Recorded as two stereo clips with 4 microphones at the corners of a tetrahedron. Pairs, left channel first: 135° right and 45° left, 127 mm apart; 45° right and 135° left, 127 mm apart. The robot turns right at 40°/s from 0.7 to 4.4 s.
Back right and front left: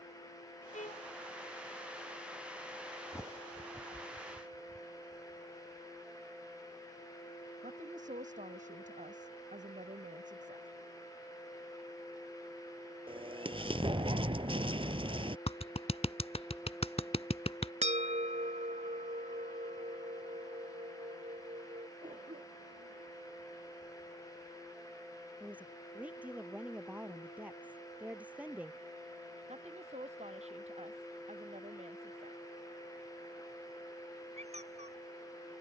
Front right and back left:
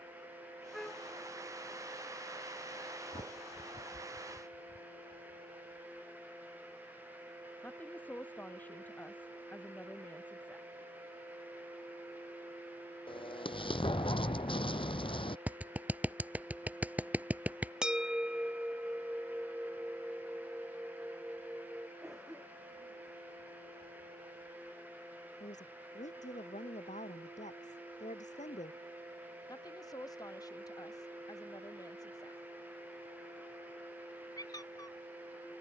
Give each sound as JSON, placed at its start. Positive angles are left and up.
{"t": 0.7, "sound": "a trumpet", "azimuth_deg": -135}
{"t": 3.1, "sound": "a bird", "azimuth_deg": -70}
{"t": 7.6, "sound": "a woman speaking", "azimuth_deg": 30}
{"t": 13.1, "sound": "an explosion", "azimuth_deg": 0}
{"t": 15.5, "sound": "a clap", "azimuth_deg": -150}
{"t": 17.8, "sound": "a bell", "azimuth_deg": 55}
{"t": 22.0, "sound": "a cough", "azimuth_deg": 50}
{"t": 25.4, "sound": "a woman speaking", "azimuth_deg": -35}
{"t": 29.5, "sound": "a woman speaking", "azimuth_deg": 15}
{"t": 34.4, "sound": "a squeak", "azimuth_deg": 15}